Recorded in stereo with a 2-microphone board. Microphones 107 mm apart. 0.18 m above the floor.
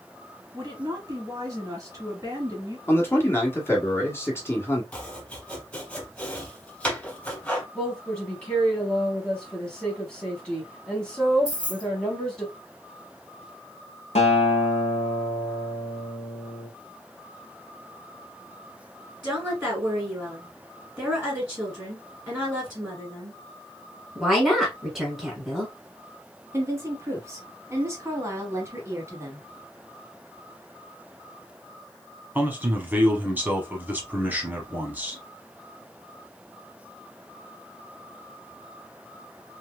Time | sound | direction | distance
0.5 | a woman speaking | 35° right (ahead or behind) | 2 m
2.9 | a man speaking | 20° left (ahead or behind) | 1.3 m
4.9 | chopping | 10° left (ahead or behind) | 1.5 m
7.8 | a woman speaking | 10° left (ahead or behind) | 1.2 m
11.4 | keys jangling | 40° left (ahead or behind) | 1.5 m
14.2 | a guitar | 85° left | 0.8 m
19.2 | a woman speaking | 20° right (ahead or behind) | 2.5 m
24.1 | a woman speaking | centre (ahead or behind) | 1.9 m
26.5 | a woman speaking | 25° right (ahead or behind) | 1.1 m
32.4 | a man speaking | 15° right (ahead or behind) | 1.0 m